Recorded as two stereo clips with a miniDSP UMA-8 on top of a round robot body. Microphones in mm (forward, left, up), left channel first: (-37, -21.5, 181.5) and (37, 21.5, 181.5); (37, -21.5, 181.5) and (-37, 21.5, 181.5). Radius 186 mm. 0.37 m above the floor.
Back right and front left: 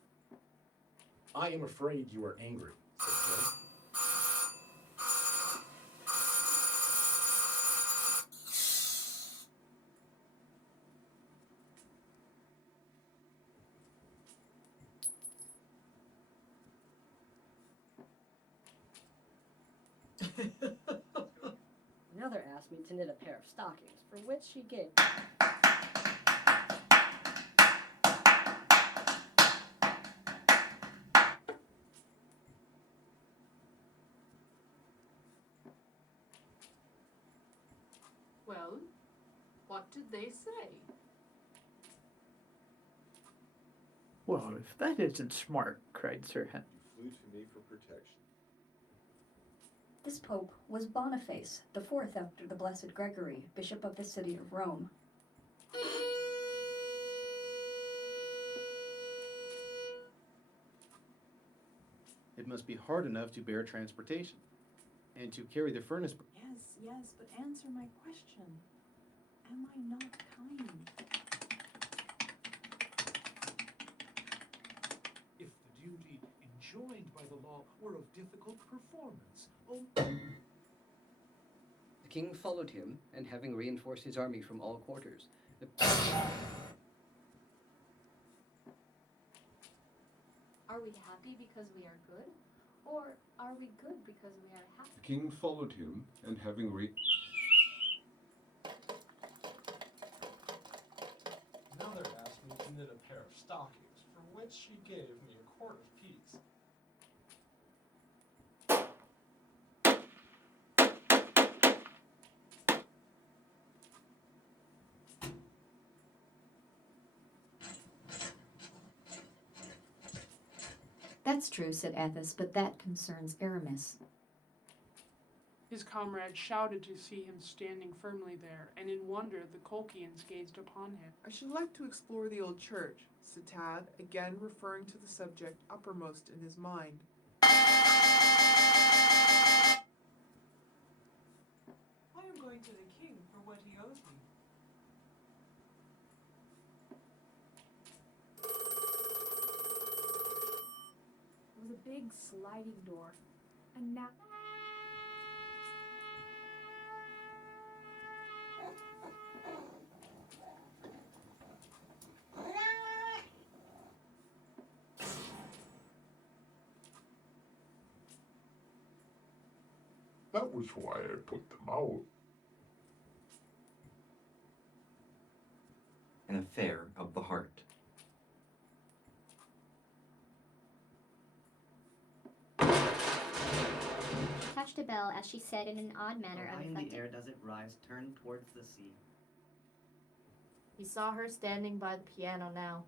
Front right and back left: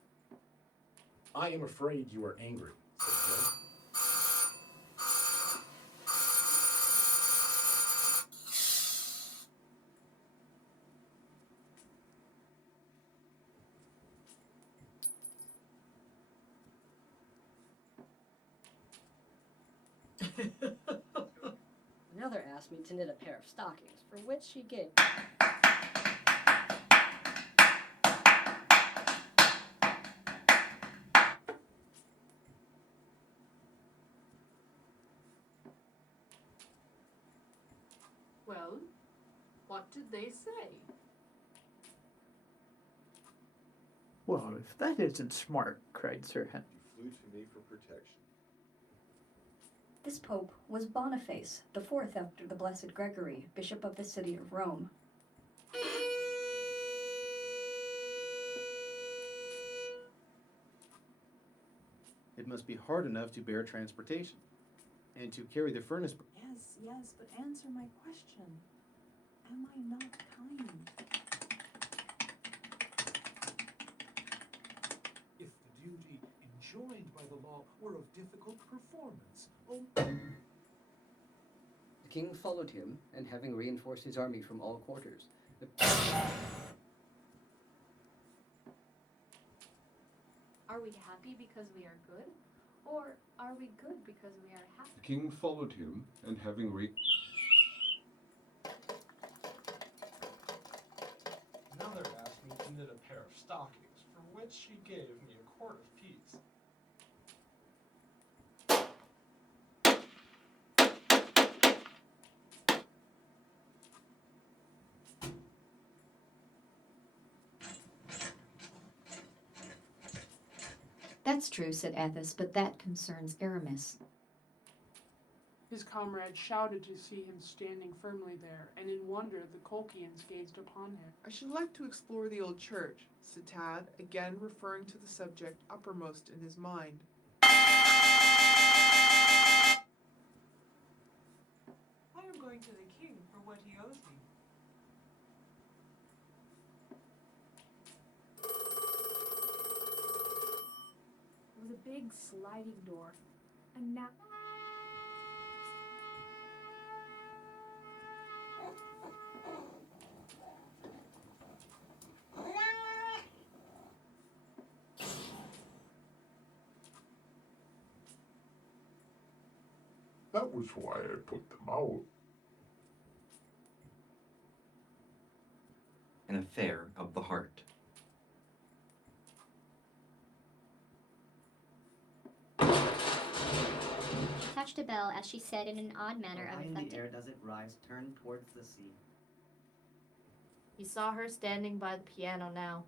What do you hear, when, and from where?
1.3 s a man speaking: 5° left, 1.5 m
3.0 s a doorbell: 30° right, 1.5 m
8.3 s laughter: 100° right, 1.7 m
15.0 s a clink: 70° right, 0.9 m
20.2 s a giggle: 100° right, 0.9 m
22.1 s a man speaking: 45° left, 0.8 m
25.0 s a clap: 45° left, 1.2 m
31.5 s a thud: 150° right, 0.9 m
38.5 s a woman speaking: 85° right, 1.7 m
44.3 s a man speaking: 25° right, 0.8 m
46.7 s a man speaking: 90° right, 1.3 m
50.0 s a woman speaking: 135° right, 1.5 m
55.7 s a violin: 120° right, 0.9 m
62.4 s a man speaking: 15° right, 0.8 m
66.3 s a woman speaking: 80° right, 1.3 m
70.0 s writing: 75° right, 0.9 m
75.4 s a man speaking: 100° left, 1.1 m
80.0 s a piano: 25° left, 0.9 m
82.0 s a man speaking: 50° right, 1.0 m
85.8 s an explosion: 120° right, 1.6 m
90.7 s a woman speaking: 145° right, 1.7 m
95.0 s a man speaking: 85° left, 1.5 m
97.0 s a bird: 40° right, 0.9 m
98.6 s dripping: 10° left, 0.5 m
101.7 s a man speaking: 135° right, 1.5 m
108.7 s a gunshot: 60° left, 0.6 m
115.2 s a thud: 75° right, 1.5 m
117.6 s a squeak: 120° right, 0.5 m
121.2 s a woman speaking: 100° right, 1.1 m
125.7 s a woman speaking: 55° right, 1.1 m
131.2 s a woman speaking: 100° right, 0.8 m
137.4 s an alarm: 120° right, 0.8 m
142.1 s a woman speaking: 135° right, 1.8 m
148.4 s a phone ringing: 5° right, 1.0 m
151.6 s a woman speaking: 90° right, 0.9 m
154.2 s a trumpet: 75° right, 1.2 m
158.6 s a cat meowing: 10° right, 1.1 m
165.0 s an explosion: 30° right, 0.8 m
170.3 s a man speaking: 75° right, 1.9 m
176.3 s a man speaking: 115° right, 1.4 m
182.6 s crushing: 55° right, 0.8 m
184.4 s a woman speaking: 130° right, 0.9 m
186.3 s a man speaking: 80° right, 2 m
190.8 s a woman speaking: 50° left, 1.2 m